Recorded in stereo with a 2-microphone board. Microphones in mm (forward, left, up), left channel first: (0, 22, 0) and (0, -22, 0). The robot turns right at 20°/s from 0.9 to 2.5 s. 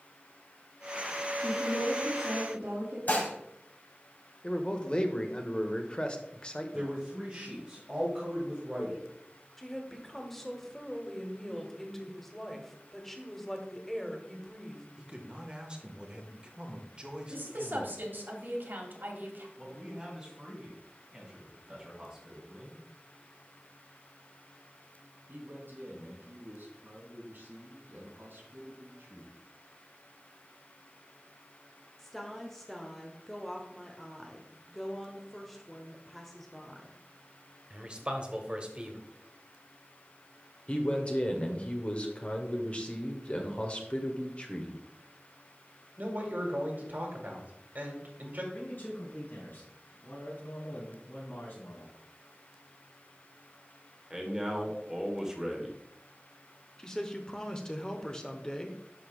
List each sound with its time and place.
1.4 s a woman speaking: 70° right (ahead or behind), 3 m; by 3.0 s 60° right (ahead or behind), 3 m
3.1 s dishes clattering: 50° left (ahead or behind), 1.6 m
4.4 s a man speaking: 25° left (ahead or behind), 1.0 m
6.7 s a man speaking: 30° right (ahead or behind), 2.5 m
9.6 s a woman speaking: 5° left (ahead or behind), 1.4 m
15.0 s a man speaking: 25° right (ahead or behind), 1.1 m
17.3 s a woman speaking: 60° right (ahead or behind), 1.7 m
19.6 s a man speaking: 20° right (ahead or behind), 3.5 m
25.3 s a man speaking: 75° right (ahead or behind), 4 m
32.0 s a woman speaking: 5° left (ahead or behind), 1.0 m
37.7 s a man speaking: 30° right (ahead or behind), 1.4 m
40.7 s a man speaking: 35° left (ahead or behind), 1.3 m
46.0 s a man speaking: 55° right (ahead or behind), 2 m
48.5 s a man speaking: 65° left (ahead or behind), 3.5 m
54.1 s a man speaking: 10° right (ahead or behind), 1.5 m
56.8 s a man speaking: 15° left (ahead or behind), 0.8 m